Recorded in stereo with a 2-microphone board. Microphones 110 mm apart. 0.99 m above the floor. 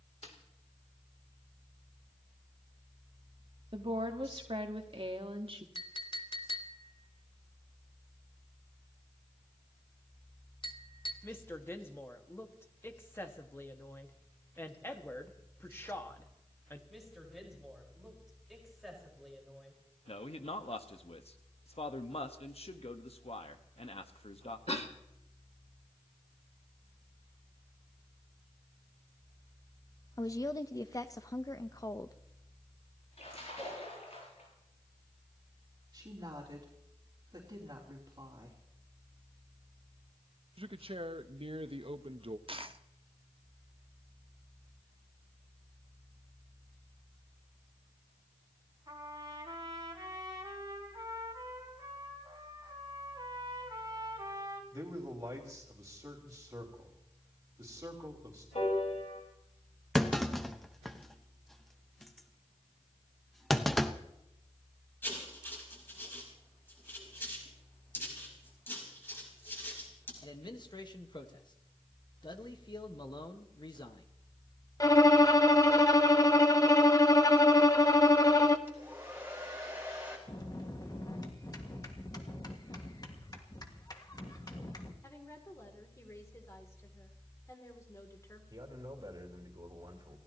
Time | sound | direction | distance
0.2 | a snare drum | 70° left (ahead or behind) | 3 m
3.7 | a woman speaking | 50° right (ahead or behind) | 1.5 m
5.8 | a clink | 50° left (ahead or behind) | 1.3 m
11.2 | a woman speaking | 20° left (ahead or behind) | 1.6 m
16.9 | a woman speaking | centre (ahead or behind) | 4.5 m
20.1 | a man speaking | 65° left (ahead or behind) | 1.3 m
24.7 | a cough | 70° left (ahead or behind) | 2 m
30.2 | a woman speaking | 30° left (ahead or behind) | 0.8 m
33.2 | a splash | 75° left (ahead or behind) | 7.5 m
35.9 | a woman speaking | 35° right (ahead or behind) | 3 m
40.6 | a man speaking | 55° right (ahead or behind) | 0.8 m
42.5 | a dropped coin | 55° right (ahead or behind) | 0.7 m
48.9 | a trumpet | 35° right (ahead or behind) | 2.5 m
54.7 | a man speaking | 30° right (ahead or behind) | 4 m
58.5 | a piano | 70° left (ahead or behind) | 4.5 m
60.0 | a clunk | 5° left (ahead or behind) | 1.0 m
65.0 | writing | 20° left (ahead or behind) | 4.5 m
70.2 | a man speaking | 40° left (ahead or behind) | 1.3 m
74.8 | a violin | 35° left (ahead or behind) | 0.8 m
78.7 | a hair dryer | 20° right (ahead or behind) | 4.5 m
80.3 | a bell | 35° left (ahead or behind) | 1.7 m
85.0 | a woman speaking | 25° left (ahead or behind) | 2.5 m
88.5 | a man speaking | 35° right (ahead or behind) | 4 m